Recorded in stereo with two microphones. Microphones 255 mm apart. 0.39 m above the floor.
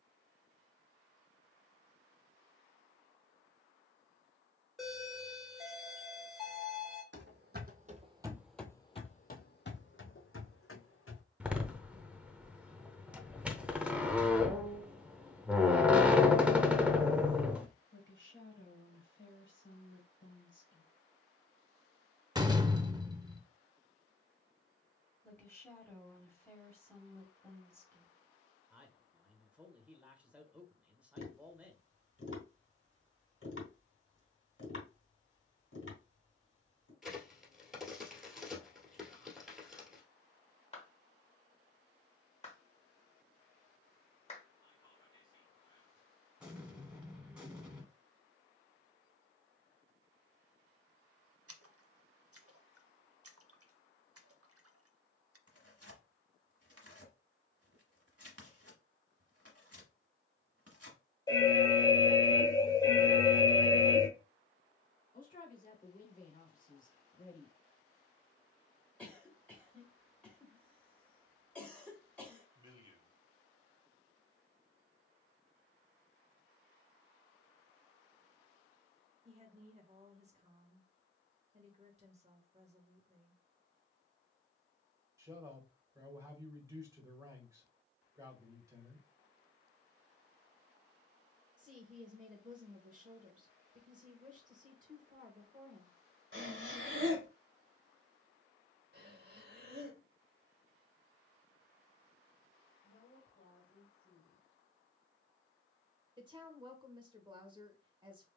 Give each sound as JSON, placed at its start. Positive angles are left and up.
{"t": 4.8, "sound": "a doorbell", "side_deg": 0, "distance_m": 1.5}
{"t": 7.1, "sound": "running footsteps", "side_deg": -55, "distance_m": 1.1}
{"t": 11.4, "sound": "a door slam", "side_deg": -5, "distance_m": 0.6}
{"t": 17.9, "sound": "a woman speaking", "side_deg": 50, "distance_m": 1.8}
{"t": 22.4, "sound": "a door slam", "side_deg": -15, "distance_m": 0.5}
{"t": 25.2, "sound": "a woman speaking", "side_deg": 10, "distance_m": 2.0}
{"t": 28.7, "sound": "a man speaking", "side_deg": -5, "distance_m": 1.0}
{"t": 31.2, "sound": "tapping", "side_deg": 65, "distance_m": 2.5}
{"t": 37.0, "sound": "a crack", "side_deg": 0, "distance_m": 1.5}
{"t": 40.7, "sound": "a clap", "side_deg": 25, "distance_m": 1.2}
{"t": 44.6, "sound": "whispering", "side_deg": 15, "distance_m": 1.0}
{"t": 46.4, "sound": "an explosion", "side_deg": -5, "distance_m": 1.3}
{"t": 51.5, "sound": "a splash", "side_deg": -75, "distance_m": 0.5}
{"t": 55.5, "sound": "tearing paper", "side_deg": -75, "distance_m": 1.1}
{"t": 61.3, "sound": "an alarm", "side_deg": 15, "distance_m": 0.8}
{"t": 65.1, "sound": "a man speaking", "side_deg": 35, "distance_m": 1.0}
{"t": 69.0, "sound": "a cough", "side_deg": 5, "distance_m": 1.7}
{"t": 72.5, "sound": "a man speaking", "side_deg": -20, "distance_m": 1.2}
{"t": 79.2, "sound": "a woman speaking", "side_deg": -30, "distance_m": 1.1}
{"t": 85.2, "sound": "a man speaking", "side_deg": -15, "distance_m": 1.6}
{"t": 91.6, "sound": "a woman speaking", "side_deg": -35, "distance_m": 0.9}
{"t": 96.3, "sound": "breathing", "side_deg": -55, "distance_m": 1.3}
{"t": 98.9, "sound": "breathing", "side_deg": -45, "distance_m": 0.9}
{"t": 102.8, "sound": "a woman speaking", "side_deg": 55, "distance_m": 2.5}
{"t": 106.2, "sound": "a woman speaking", "side_deg": -20, "distance_m": 1.0}